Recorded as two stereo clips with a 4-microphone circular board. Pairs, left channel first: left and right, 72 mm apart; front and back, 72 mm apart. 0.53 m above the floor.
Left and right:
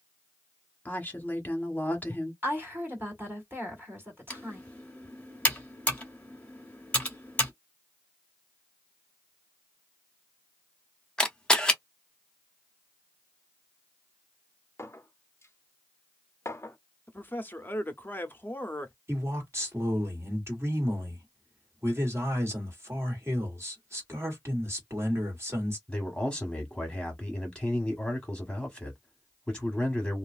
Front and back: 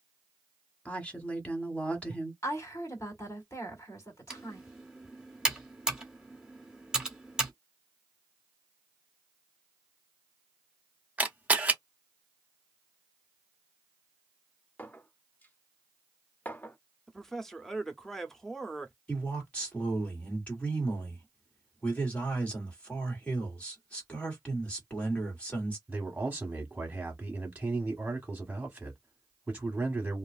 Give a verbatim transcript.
I should lay down the law to him. I heard about that affair of hers at the time. The professor uttered a cry of horror. He walked slowly and dreamily, with his eyes on the far hills, scarfed in the splendor of suns. They were also made quite happy in obtaining the articles of outfit, which would render their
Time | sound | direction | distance
0.8 | a woman speaking | 50° left | 1.1 m
2.4 | a woman speaking | 40° right | 1.6 m
4.3 | typing on a keyboard | 120° left | 1.0 m
11.2 | a camera shutter | 150° left | 0.6 m
14.8 | a clink | 55° left | 0.5 m
17.1 | a man speaking | 80° left | 0.7 m
19.1 | a man speaking | 65° right | 1.8 m
25.9 | a man speaking | 150° left | 1.2 m